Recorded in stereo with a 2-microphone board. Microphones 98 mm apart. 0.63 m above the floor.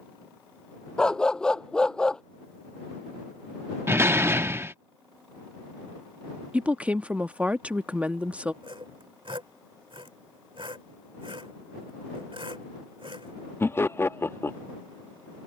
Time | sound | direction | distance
1.0 | a dog barking | 10° left (ahead or behind) | ?
3.9 | a door slam | 25° right (ahead or behind) | ?
6.5 | a woman speaking | 15° right (ahead or behind) | ?
8.6 | sawing | 70° right (ahead or behind) | ?
13.6 | laughter | 25° left (ahead or behind) | ?